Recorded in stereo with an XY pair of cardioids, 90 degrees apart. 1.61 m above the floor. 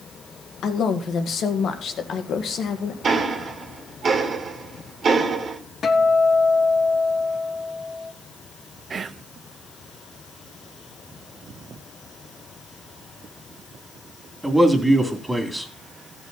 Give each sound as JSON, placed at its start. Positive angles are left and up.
{"t": 0.6, "sound": "a man speaking", "azimuth_deg": 65, "distance_m": 1.6}
{"t": 3.0, "sound": "ticking", "azimuth_deg": -50, "distance_m": 1.8}
{"t": 5.8, "sound": "a guitar", "azimuth_deg": 50, "distance_m": 1.2}
{"t": 8.9, "sound": "whispering", "azimuth_deg": -45, "distance_m": 0.5}
{"t": 14.4, "sound": "a man speaking", "azimuth_deg": -10, "distance_m": 2.5}